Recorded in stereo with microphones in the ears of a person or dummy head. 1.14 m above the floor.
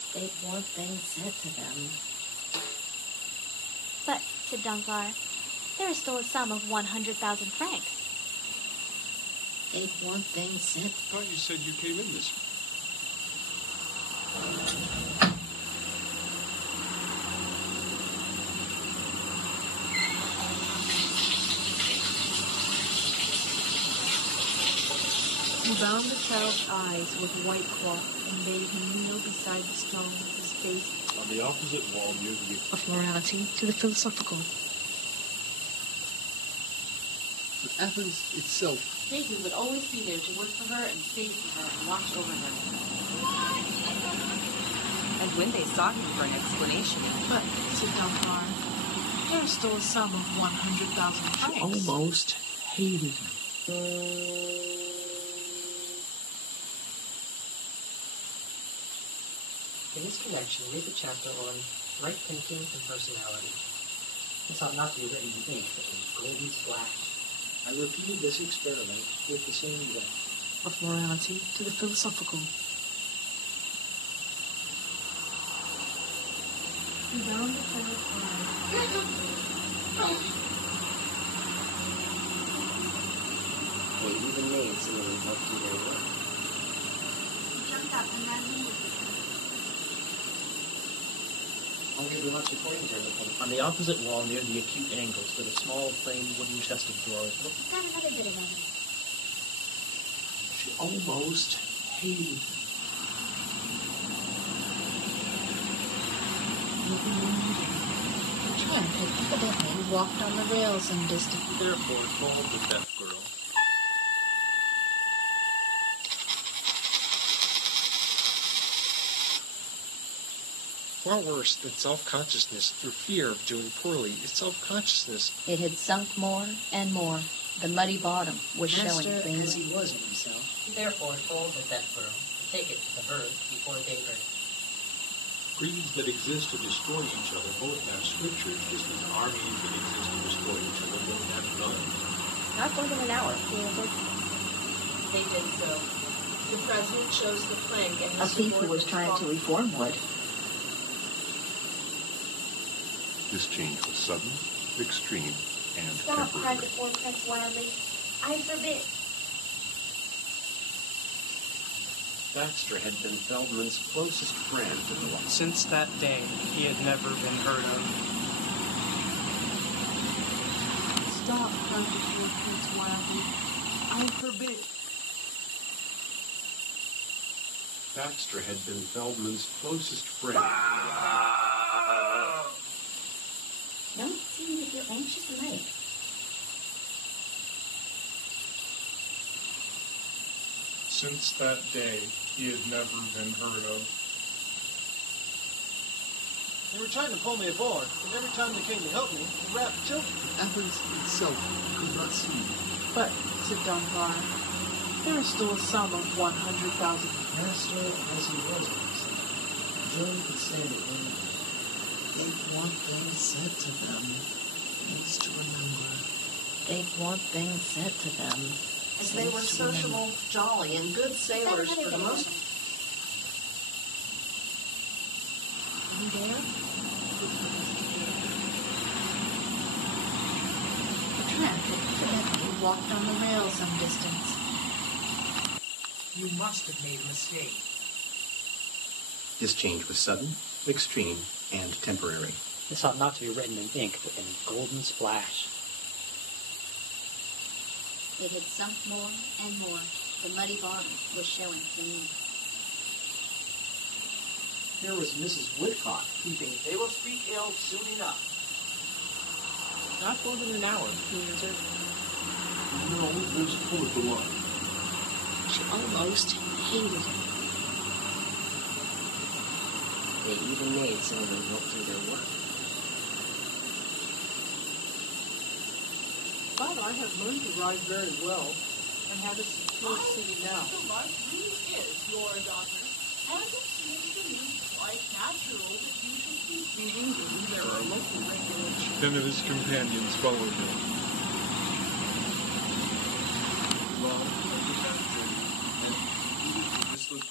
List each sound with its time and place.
0.1 s a woman speaking: 10° right (ahead or behind), 3 m
2.5 s a snare drum: 20° left (ahead or behind), 0.5 m
4.1 s a woman speaking: 5° right (ahead or behind), 0.6 m
9.7 s a woman speaking: 65° right (ahead or behind), 1.4 m
11.1 s a man speaking: 55° left (ahead or behind), 1.1 m
14.3 s a sliding door: 10° right (ahead or behind), 6 m
19.9 s a running tap: 5° left (ahead or behind), 4.5 m
25.6 s a woman speaking: 55° right (ahead or behind), 0.6 m
31.2 s a man speaking: 40° right (ahead or behind), 0.9 m
32.7 s a woman speaking: 55° right (ahead or behind), 0.6 m
37.6 s a man speaking: 40° right (ahead or behind), 0.6 m
39.1 s a woman speaking: 5° right (ahead or behind), 6.5 m
43.1 s laughter: 10° left (ahead or behind), 4 m
45.2 s a woman speaking: 80° left, 0.6 m
47.3 s a woman speaking: 80° left, 0.9 m
51.4 s a woman speaking: 10° right (ahead or behind), 0.6 m
53.7 s a guitar: 20° right (ahead or behind), 0.6 m
60.0 s a man speaking: 30° right (ahead or behind), 4 m
64.5 s a man speaking: 30° right (ahead or behind), 3.5 m
67.7 s a man speaking: 70° right (ahead or behind), 2.5 m
70.7 s a woman speaking: 25° right (ahead or behind), 0.7 m
77.1 s a woman speaking: 20° right (ahead or behind), 4.5 m
78.7 s a gasp: 15° right (ahead or behind), 8 m
84.0 s a man speaking: 80° right, 2 m
87.5 s a woman speaking: 50° right (ahead or behind), 4.5 m
92.0 s a man speaking: 40° right (ahead or behind), 4.5 m
93.4 s a man speaking: 5° left (ahead or behind), 1.0 m
97.6 s a woman speaking: 70° left (ahead or behind), 1.0 m
100.5 s a woman speaking: 20° right (ahead or behind), 7.5 m
106.8 s a woman speaking: 45° right (ahead or behind), 1.2 m
108.5 s a woman speaking: 25° right (ahead or behind), 1.0 m
111.5 s a man speaking: 65° right (ahead or behind), 1.1 m
113.5 s a trumpet: 20° left (ahead or behind), 3 m
116.0 s a dropped coin: 50° right (ahead or behind), 2.0 m
121.0 s a man speaking: 50° right (ahead or behind), 0.5 m
125.5 s a woman speaking: 5° right (ahead or behind), 0.9 m
128.7 s a man speaking: 65° left (ahead or behind), 1.1 m
130.7 s a man speaking: 5° left (ahead or behind), 6.5 m
135.6 s a man speaking: 45° left (ahead or behind), 2.5 m
142.6 s a woman speaking: 10° right (ahead or behind), 0.6 m
145.1 s a woman speaking: 75° right (ahead or behind), 3 m
148.2 s a woman speaking: 10° right (ahead or behind), 3 m
153.3 s a man speaking: 10° right (ahead or behind), 0.6 m
155.9 s a woman speaking: 5° left (ahead or behind), 4.5 m
162.3 s a man speaking: 45° right (ahead or behind), 1.4 m
165.3 s a man speaking: 80° left, 0.6 m
171.1 s a woman speaking: 85° left, 1.2 m
177.9 s a man speaking: centre (ahead or behind), 3 m
180.3 s a scream: 45° right (ahead or behind), 1.2 m
183.9 s a woman speaking: 15° left (ahead or behind), 6 m
190.9 s a man speaking: 55° right (ahead or behind), 1.6 m
196.7 s a man speaking: 20° right (ahead or behind), 1.2 m
200.2 s a man speaking: 80° left, 1.0 m
202.9 s a woman speaking: 15° right (ahead or behind), 1.7 m
207.3 s a man speaking: 40° right (ahead or behind), 5 m
212.1 s a woman speaking: 85° left, 0.9 m
216.7 s a woman speaking: 5° left (ahead or behind), 0.8 m
219.0 s a woman speaking: 70° right (ahead or behind), 3.5 m
221.3 s a woman speaking: 75° left (ahead or behind), 1.6 m
225.9 s a woman speaking: 80° right, 0.7 m
231.2 s a woman speaking: 55° right (ahead or behind), 2 m
236.1 s a woman speaking: 60° left (ahead or behind), 1.9 m
239.4 s a man speaking: 75° right (ahead or behind), 1.3 m
242.7 s a man speaking: 30° right (ahead or behind), 0.5 m
248.2 s a woman speaking: 75° right (ahead or behind), 2 m
254.8 s a man speaking: 10° right (ahead or behind), 7.5 m
256.6 s a man speaking: 5° left (ahead or behind), 4.5 m
260.0 s a woman speaking: 25° right (ahead or behind), 0.6 m
262.7 s a man speaking: 25° right (ahead or behind), 6.5 m
265.5 s a woman speaking: 55° right (ahead or behind), 1.2 m
270.2 s a man speaking: 85° right, 1.4 m
276.6 s a woman speaking: 25° left (ahead or behind), 2.5 m
279.8 s a woman speaking: 60° right (ahead or behind), 3.5 m
286.8 s a woman speaking: 75° right (ahead or behind), 1.3 m
289.0 s a man speaking: 55° right (ahead or behind), 0.6 m
293.9 s a man speaking: 70° left (ahead or behind), 1.5 m